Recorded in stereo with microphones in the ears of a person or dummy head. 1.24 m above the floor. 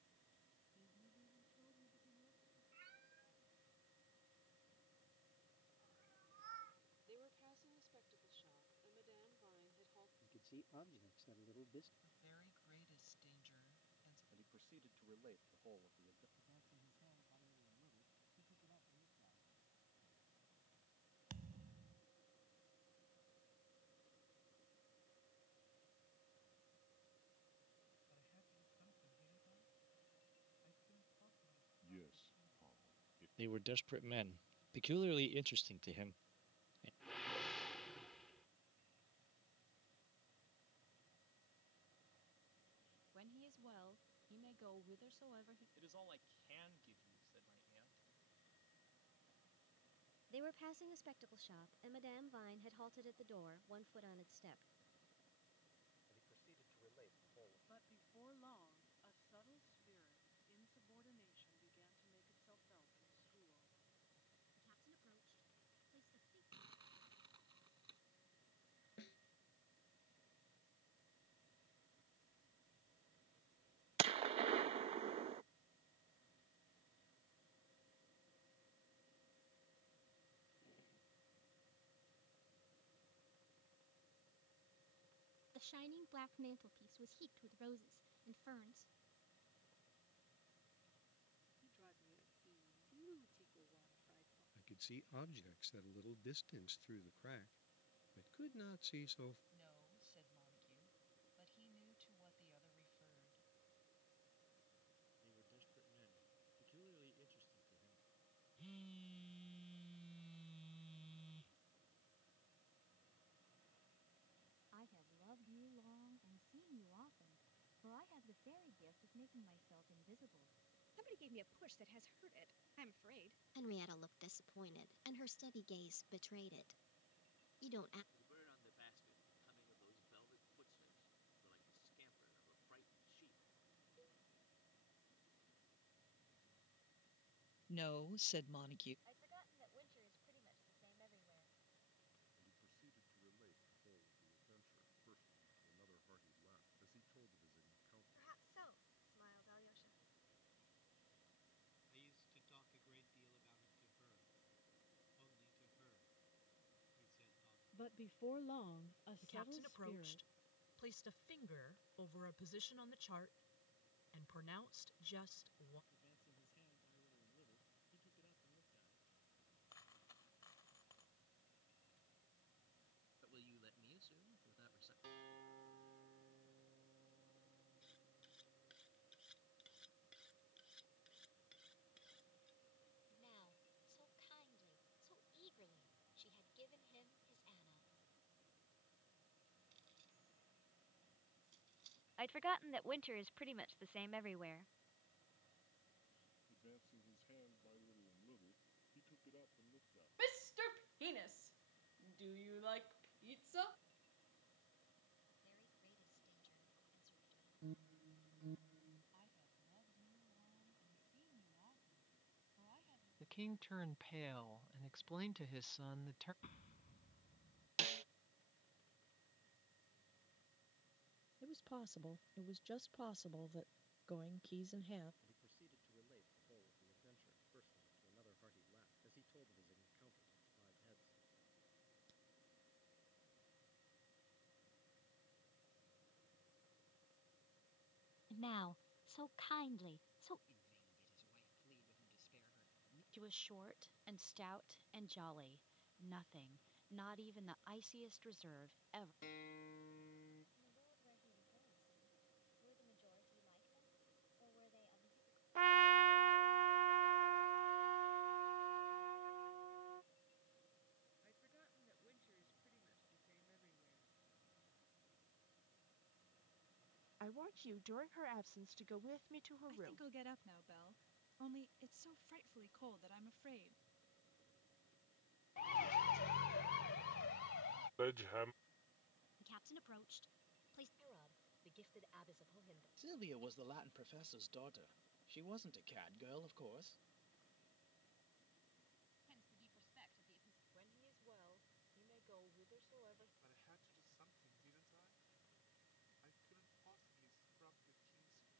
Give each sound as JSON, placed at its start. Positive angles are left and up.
{"t": 0.8, "sound": "a woman speaking", "side_deg": 0}
{"t": 2.7, "sound": "a cat meowing", "side_deg": -60}
{"t": 7.0, "sound": "a woman speaking", "side_deg": -30}
{"t": 10.2, "sound": "a man speaking", "side_deg": 25}
{"t": 12.0, "sound": "a woman speaking", "side_deg": 80}
{"t": 14.3, "sound": "a man speaking", "side_deg": -35}
{"t": 16.4, "sound": "a man speaking", "side_deg": -65}
{"t": 21.3, "sound": "a thud", "side_deg": -40}
{"t": 28.1, "sound": "a man speaking", "side_deg": 55}
{"t": 31.8, "sound": "a man speaking", "side_deg": -5}
{"t": 33.4, "sound": "a man speaking", "side_deg": -30}
{"t": 37.0, "sound": "a whoosh", "side_deg": 0}
{"t": 43.1, "sound": "a woman speaking", "side_deg": -70}
{"t": 45.8, "sound": "a man speaking", "side_deg": -85}
{"t": 50.3, "sound": "a woman speaking", "side_deg": -60}
{"t": 56.1, "sound": "a man speaking", "side_deg": 15}
{"t": 57.7, "sound": "a woman speaking", "side_deg": 15}
{"t": 64.6, "sound": "a woman speaking", "side_deg": -65}
{"t": 66.5, "sound": "crumpling", "side_deg": -20}
{"t": 69.0, "sound": "a snare drum", "side_deg": 60}
{"t": 74.0, "sound": "a gunshot", "side_deg": -30}
{"t": 80.5, "sound": "a drawer", "side_deg": 30}
{"t": 85.5, "sound": "a woman speaking", "side_deg": -80}
{"t": 91.6, "sound": "a woman speaking", "side_deg": -5}
{"t": 94.5, "sound": "a man speaking", "side_deg": 55}
{"t": 99.5, "sound": "a woman speaking", "side_deg": -10}
{"t": 105.2, "sound": "a man speaking", "side_deg": -15}
{"t": 108.6, "sound": "a phone buzzing", "side_deg": 5}
{"t": 114.7, "sound": "a woman speaking", "side_deg": -50}
{"t": 121.0, "sound": "a woman speaking", "side_deg": -50}
{"t": 123.5, "sound": "a woman speaking", "side_deg": 65}
{"t": 128.1, "sound": "a man speaking", "side_deg": 85}
{"t": 134.0, "sound": "a cowbell", "side_deg": 0}
{"t": 137.7, "sound": "a woman speaking", "side_deg": 40}
{"t": 139.1, "sound": "a woman speaking", "side_deg": -20}
{"t": 142.4, "sound": "a man speaking", "side_deg": -45}
{"t": 148.2, "sound": "a woman speaking", "side_deg": 85}
{"t": 151.9, "sound": "a man speaking", "side_deg": 5}
{"t": 157.7, "sound": "a woman speaking", "side_deg": 40}
{"t": 159.2, "sound": "a woman speaking", "side_deg": 75}
{"t": 165.9, "sound": "a man speaking", "side_deg": 50}
{"t": 169.7, "sound": "a dropped coin", "side_deg": 25}
{"t": 173.2, "sound": "a man speaking", "side_deg": -65}
{"t": 175.0, "sound": "a guitar", "side_deg": -65}
{"t": 177.8, "sound": "cutlery clinking", "side_deg": 0}
{"t": 183.1, "sound": "a woman speaking", "side_deg": 30}
{"t": 189.7, "sound": "keys jangling", "side_deg": -70}
{"t": 192.2, "sound": "a woman speaking", "side_deg": -5}
{"t": 196.5, "sound": "a man speaking", "side_deg": 40}
{"t": 200.2, "sound": "a shout", "side_deg": -60}
{"t": 205.3, "sound": "a woman speaking", "side_deg": 60}
{"t": 207.6, "sound": "an alarm", "side_deg": -70}
{"t": 209.1, "sound": "a woman speaking", "side_deg": -45}
{"t": 213.2, "sound": "a woman speaking", "side_deg": 5}
{"t": 216.4, "sound": "an explosion", "side_deg": 40}
{"t": 217.8, "sound": "a snare drum", "side_deg": -30}
{"t": 221.4, "sound": "a woman speaking", "side_deg": 0}
{"t": 225.2, "sound": "a man speaking", "side_deg": -10}
{"t": 232.1, "sound": "a crack", "side_deg": -60}
{"t": 238.3, "sound": "a woman speaking", "side_deg": 30}
{"t": 240.5, "sound": "a man speaking", "side_deg": 45}
{"t": 243.1, "sound": "a woman speaking", "side_deg": 0}
{"t": 249.2, "sound": "a guitar", "side_deg": 45}
{"t": 250.6, "sound": "a woman speaking", "side_deg": 40}
{"t": 255.6, "sound": "a trumpet", "side_deg": -35}
{"t": 261.2, "sound": "a woman speaking", "side_deg": -5}
{"t": 267.2, "sound": "a woman speaking", "side_deg": -55}
{"t": 269.7, "sound": "a woman speaking", "side_deg": -70}
{"t": 275.6, "sound": "a siren", "side_deg": 50}
{"t": 278.0, "sound": "hammering", "side_deg": -10}
{"t": 279.4, "sound": "a woman speaking", "side_deg": 80}
{"t": 281.0, "sound": "a woman speaking", "side_deg": -5}
{"t": 283.0, "sound": "a man speaking", "side_deg": -30}
{"t": 289.3, "sound": "a woman speaking", "side_deg": -10}
{"t": 290.7, "sound": "a woman speaking", "side_deg": -35}
{"t": 293.4, "sound": "a man speaking", "side_deg": -85}